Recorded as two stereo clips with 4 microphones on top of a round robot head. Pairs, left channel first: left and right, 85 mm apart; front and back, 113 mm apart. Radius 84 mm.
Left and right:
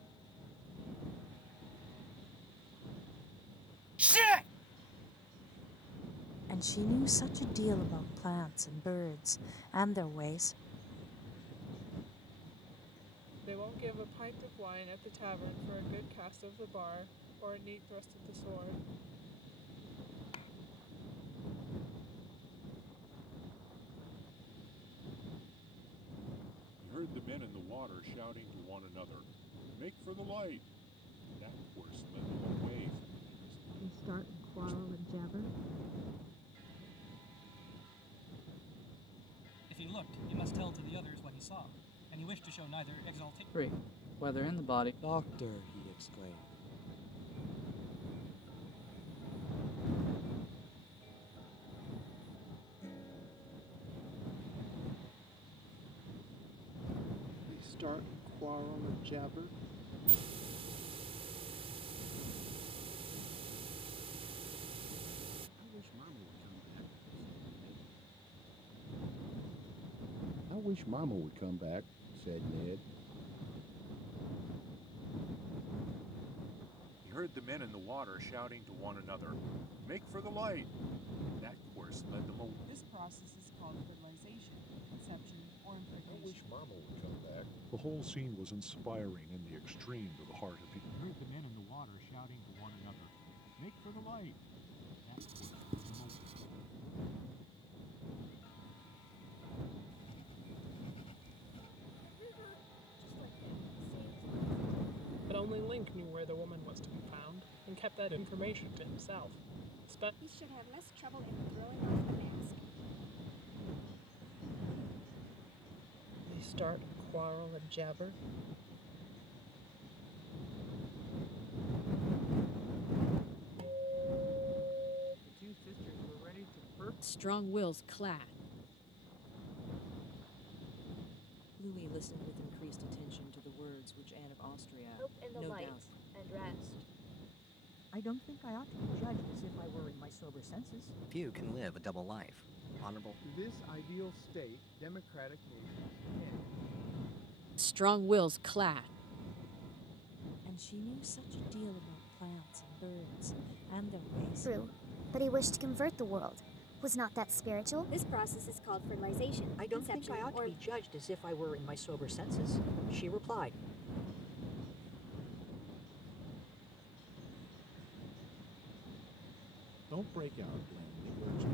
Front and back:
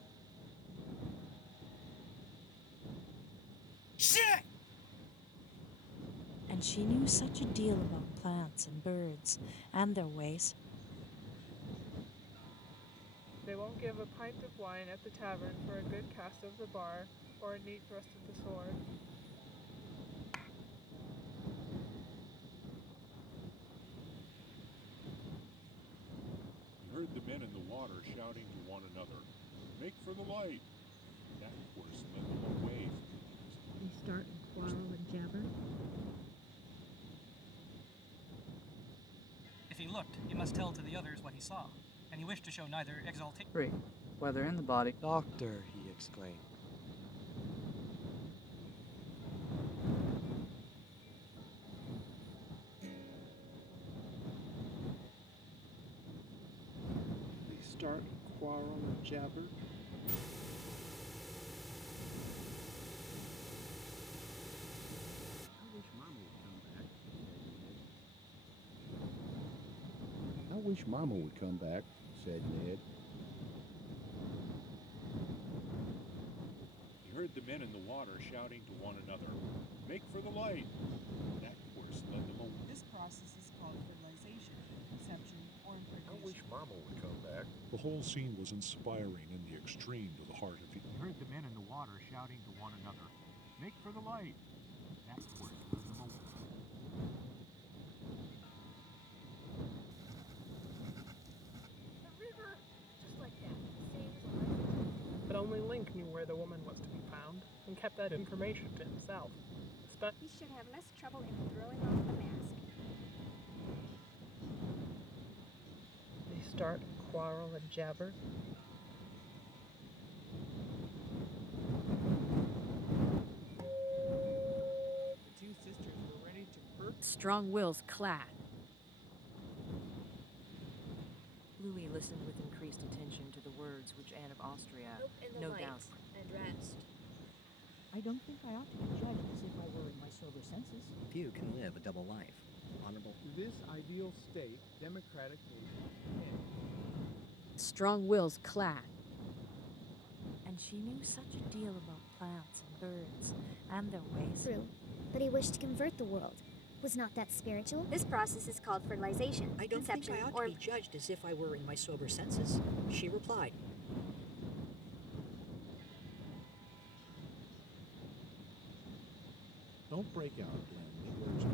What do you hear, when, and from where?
4.0 s a shout: 15° right
6.5 s a woman speaking: 40° left
13.5 s a woman speaking: 95° right
20.3 s a clap: 90° left
26.8 s a man speaking: 125° right
33.8 s a woman speaking: 150° right
39.7 s a man speaking: 90° left
43.5 s a man speaking: 65° left
45.0 s a man speaking: 85° left
52.8 s a guitar: 160° left
57.5 s a woman speaking: 135° right
60.1 s a hiss: 85° right
65.6 s a man speaking: 95° right
70.5 s a man speaking: 130° right
77.0 s a man speaking: 40° right
82.7 s a woman speaking: 130° right
86.1 s a man speaking: 110° left
87.7 s a man speaking: 170° right
90.9 s a man speaking: 110° left
95.2 s writing: 100° right
99.9 s writing: 130° left
102.0 s a woman speaking: 105° left
105.3 s a woman speaking: 100° right
110.2 s a woman speaking: 85° right
116.3 s a woman speaking: 95° right
123.6 s a guitar: 105° right
125.2 s a woman speaking: 170° left
127.0 s a woman speaking: 110° left
131.6 s a woman speaking: 105° left
135.0 s a woman speaking: 175° right
137.9 s a man speaking: 35° left
141.1 s a man speaking: straight ahead
143.2 s a man speaking: 50° left
147.6 s a woman speaking: 65° right
150.4 s a woman speaking: 105° left
154.4 s a woman speaking: 35° right
157.9 s a woman speaking: 100° left
159.6 s a man speaking: straight behind
169.9 s a man speaking: 125° right